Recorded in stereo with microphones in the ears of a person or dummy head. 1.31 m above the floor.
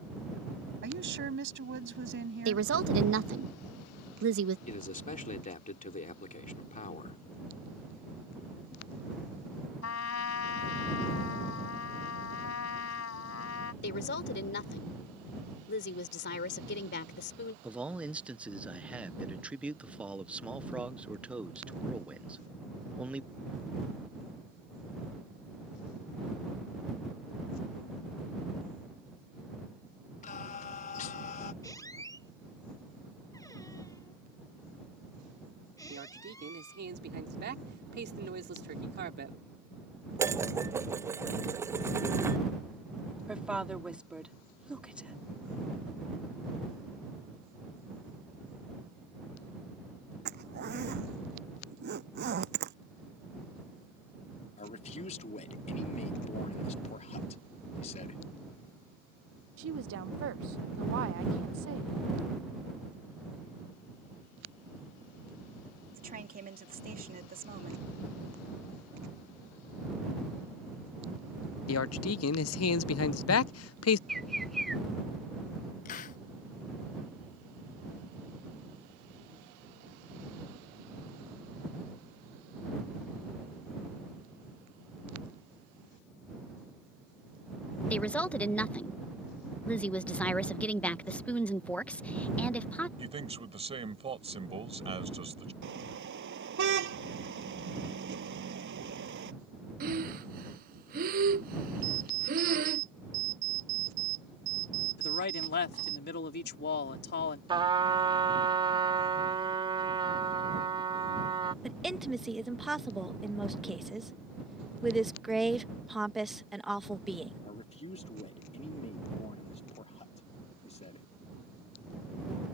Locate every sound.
0.8 s a woman speaking: 60° right (ahead or behind)
2.5 s a woman speaking: 65° right (ahead or behind)
4.7 s a man speaking: 40° left (ahead or behind)
9.8 s a trumpet: 80° left
13.8 s a woman speaking: 55° left (ahead or behind)
17.6 s a man speaking: 5° right (ahead or behind)
30.2 s singing: 45° left (ahead or behind)
31.6 s a squeak: 15° left (ahead or behind)
35.9 s a man speaking: 50° right (ahead or behind)
40.2 s dishes clattering: 15° right (ahead or behind)
43.3 s a woman speaking: 5° right (ahead or behind)
50.2 s a zipper: 50° right (ahead or behind)
54.6 s a man speaking: 40° left (ahead or behind)
59.6 s a woman speaking: 70° right (ahead or behind)
65.9 s a woman speaking: 40° right (ahead or behind)
71.7 s a man speaking: 70° left (ahead or behind)
74.1 s a bird: centre (ahead or behind)
75.8 s a hiss: 45° left (ahead or behind)
87.9 s a woman speaking: 10° left (ahead or behind)
93.0 s a man speaking: 25° right (ahead or behind)
95.6 s a car horn: 60° right (ahead or behind)
99.8 s breathing: 50° right (ahead or behind)
101.8 s an alarm clock: 70° right (ahead or behind)
105.0 s a man speaking: 50° left (ahead or behind)
107.5 s a trumpet: 25° right (ahead or behind)
111.6 s a woman speaking: centre (ahead or behind)
117.4 s a man speaking: 30° left (ahead or behind)